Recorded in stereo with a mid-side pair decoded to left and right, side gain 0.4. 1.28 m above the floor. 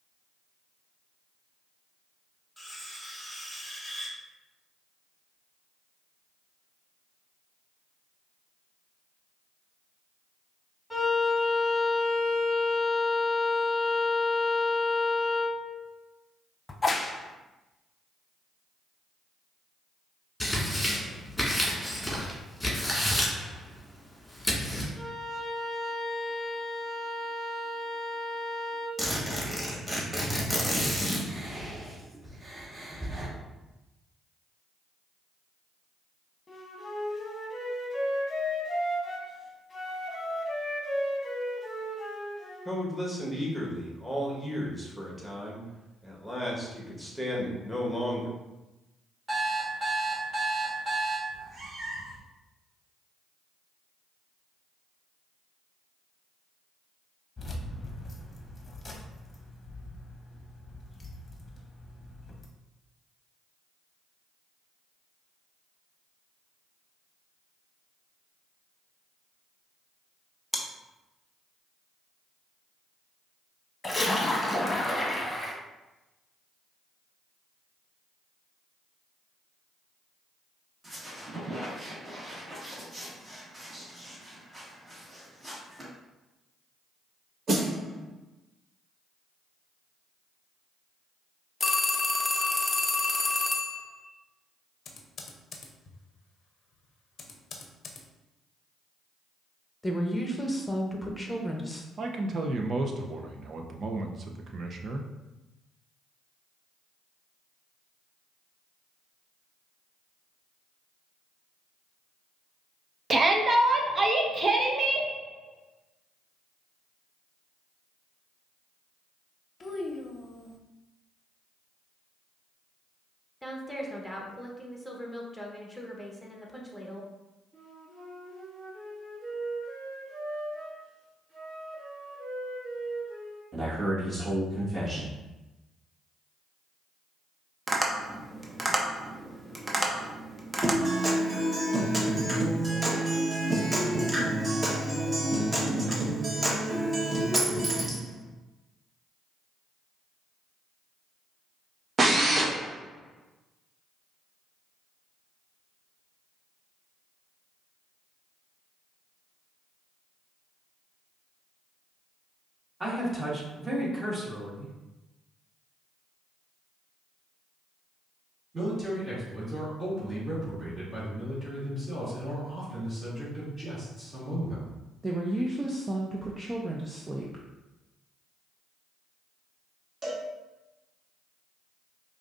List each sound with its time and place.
2.6 s cutlery clinking: straight ahead, 1.6 m
10.9 s a violin: straight ahead, 1.9 m
16.7 s a crack: 30° left, 0.5 m
20.4 s tearing paper: 10° left, 1.7 m
25.0 s a violin: 10° right, 1.3 m
29.0 s a zipper: straight ahead, 1.6 m
31.3 s whispering: 20° right, 1.6 m
36.5 s a flute: 35° left, 1.0 m
42.6 s a man speaking: 5° right, 1.4 m
49.3 s an alarm clock: 35° right, 1.3 m
51.3 s a cat meowing: 55° right, 1.8 m
57.4 s keys jangling: 35° left, 0.9 m
70.5 s chewing: 5° right, 0.7 m
73.8 s a splash: 15° left, 1.2 m
80.8 s a squeak: 30° right, 1.9 m
87.5 s a snare drum: 55° right, 1.9 m
91.6 s a phone ringing: 25° left, 0.7 m
94.8 s typing on a keyboard: 60° left, 0.7 m
99.8 s a woman speaking: 15° left, 0.9 m
102.0 s a man speaking: 50° right, 0.6 m
113.1 s a shout: 40° right, 0.9 m
119.6 s a child speaking: 45° left, 0.7 m
123.4 s a woman speaking: straight ahead, 1.1 m
127.5 s a flute: 40° right, 1.8 m
133.5 s a man speaking: 45° right, 1.4 m
137.7 s tapping: 20° right, 0.8 m
140.6 s a guitar: 20° right, 1.3 m
147.3 s a clink: 40° right, 1.6 m
152.0 s a drill: 40° right, 1.3 m
162.8 s a man speaking: 20° right, 1.7 m
168.5 s a man speaking: 35° right, 1.9 m
175.0 s a woman speaking: 20° right, 0.5 m
180.0 s a cowbell: 40° right, 2.0 m